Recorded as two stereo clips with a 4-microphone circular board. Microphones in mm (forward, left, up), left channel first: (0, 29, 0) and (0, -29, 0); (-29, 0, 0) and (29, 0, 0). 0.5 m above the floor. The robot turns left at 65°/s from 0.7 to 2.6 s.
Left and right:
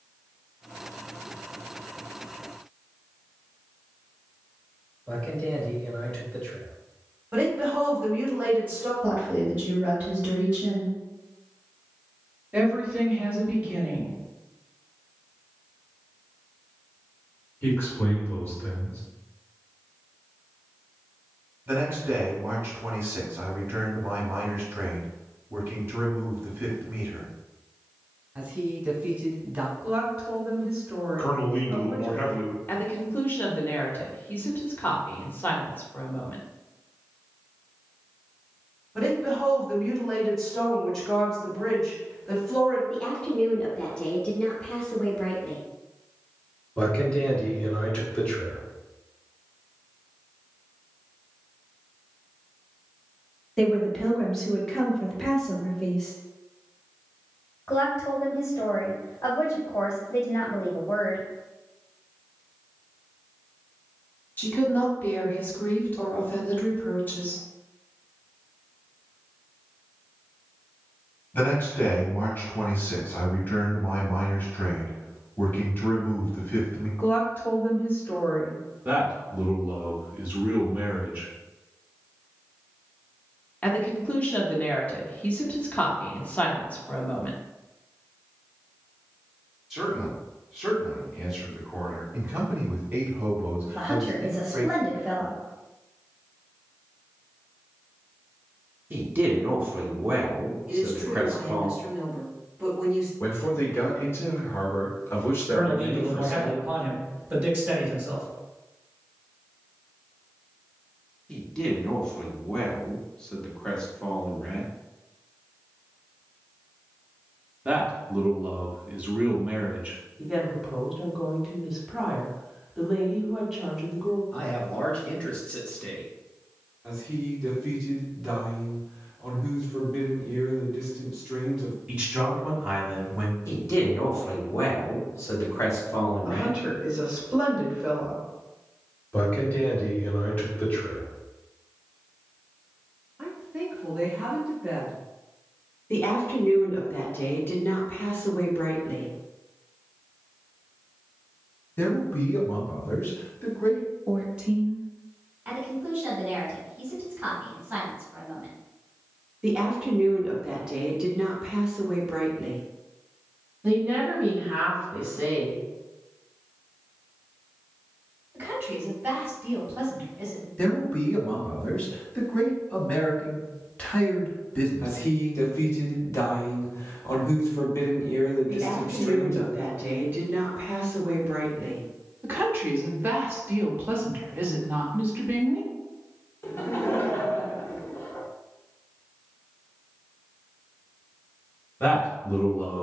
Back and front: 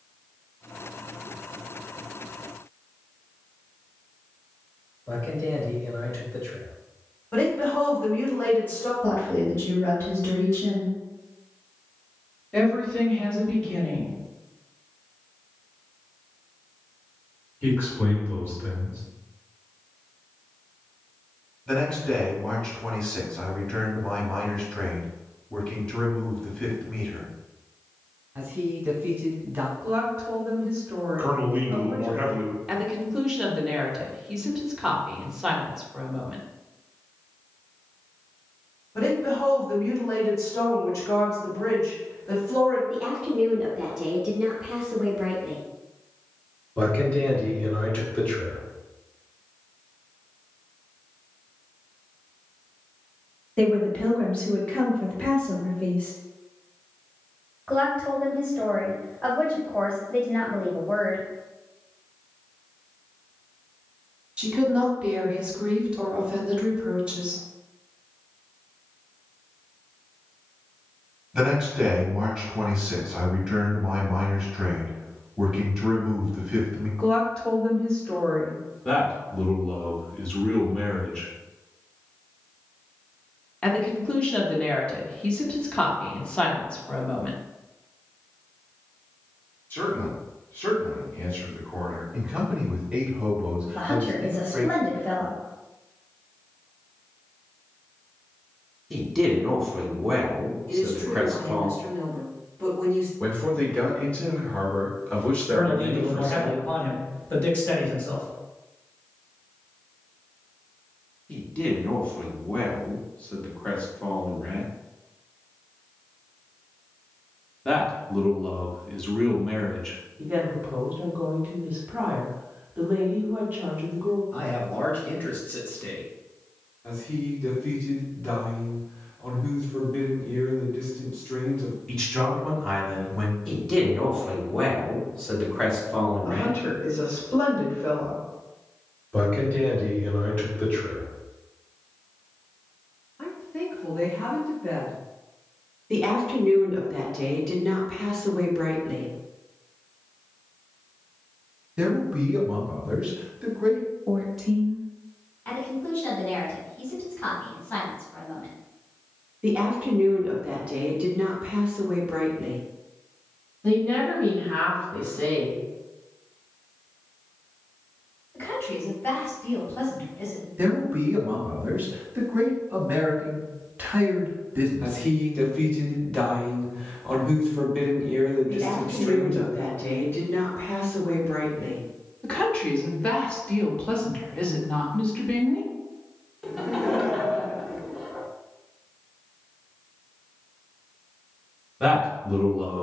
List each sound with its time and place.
5.1 s a man speaking: 160° left, 1.6 m
7.3 s a woman speaking: 135° right, 1.3 m
9.0 s a woman speaking: 145° right, 1.6 m
12.5 s a woman speaking: 125° right, 1.3 m
17.6 s a man speaking: 135° left, 1.9 m
21.7 s a man speaking: 115° right, 1.1 m
28.4 s a man speaking: 40° right, 1.1 m
29.8 s a woman speaking: 55° right, 0.9 m
31.2 s a man speaking: 40° left, 0.9 m
32.7 s a woman speaking: 80° left, 0.8 m
39.0 s a woman speaking: 175° left, 1.7 m
42.9 s a woman speaking: 50° left, 0.6 m
46.8 s a man speaking: 145° left, 1.2 m
53.6 s a woman speaking: 170° left, 1.0 m
57.7 s a woman speaking: 110° left, 1.6 m
64.4 s a woman speaking: 60° left, 1.0 m
71.3 s a man speaking: 85° left, 1.4 m
77.0 s a woman speaking: 115° left, 1.1 m
78.8 s a man speaking: 135° right, 0.9 m
83.6 s a woman speaking: 130° left, 0.8 m
89.7 s a man speaking: 175° right, 1.6 m
92.1 s a man speaking: 75° right, 0.9 m
93.8 s a woman speaking: 170° right, 0.8 m
98.9 s a man speaking: 95° right, 1.2 m
100.7 s a woman speaking: 160° right, 1.8 m
103.2 s a man speaking: 115° left, 1.2 m
105.5 s a man speaking: 145° right, 1.7 m
111.3 s a man speaking: 155° left, 0.8 m
117.7 s a man speaking: 115° right, 0.7 m
120.2 s a woman speaking: 15° right, 1.0 m
124.3 s a man speaking: 150° left, 0.9 m
126.8 s a man speaking: 175° right, 1.4 m
131.9 s a man speaking: 125° right, 1.4 m
133.4 s a man speaking: 100° left, 1.5 m
136.2 s a woman speaking: 165° right, 1.6 m
139.1 s a man speaking: 135° left, 1.6 m
143.2 s a woman speaking: 145° right, 0.7 m
145.9 s a woman speaking: 95° left, 1.0 m
151.8 s a man speaking: 65° left, 1.0 m
154.1 s a woman speaking: 90° right, 0.8 m
155.4 s a woman speaking: 135° right, 1.6 m
159.4 s a woman speaking: 35° right, 0.8 m
163.6 s a woman speaking: 135° right, 1.5 m
168.3 s a woman speaking: 150° right, 1.8 m
170.6 s a man speaking: 35° left, 0.8 m
174.8 s a man speaking: 105° left, 1.5 m
178.5 s a woman speaking: 140° right, 2.0 m
182.2 s a woman speaking: 120° right, 0.9 m
186.4 s laughter: 90° left, 0.8 m
191.8 s a man speaking: 100° left, 1.4 m